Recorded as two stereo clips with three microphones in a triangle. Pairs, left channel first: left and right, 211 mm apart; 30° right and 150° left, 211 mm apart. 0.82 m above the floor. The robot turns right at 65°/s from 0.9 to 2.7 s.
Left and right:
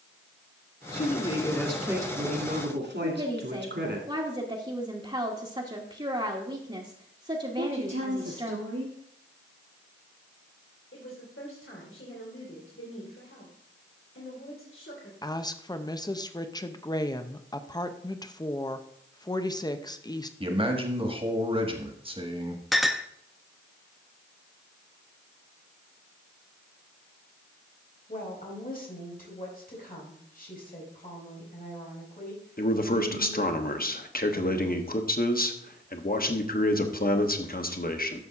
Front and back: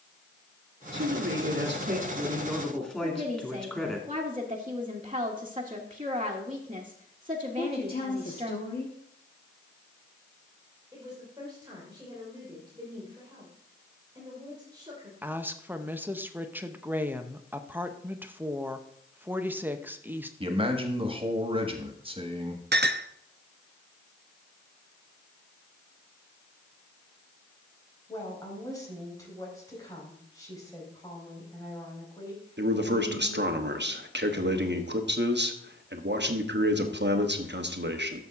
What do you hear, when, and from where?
0.9 s a man speaking: 130° left, 2.5 m; by 4.0 s 115° right, 2.5 m
3.0 s a woman speaking: 150° right, 1.2 m
7.6 s a woman speaking: 75° right, 1.4 m
10.9 s a woman speaking: 80° left, 3 m
15.2 s a woman speaking: 90° left, 0.6 m
20.4 s a man speaking: 150° right, 1.5 m
22.7 s a clink: straight behind, 0.6 m
28.1 s a woman speaking: 45° left, 4 m
32.6 s a man speaking: 130° left, 1.1 m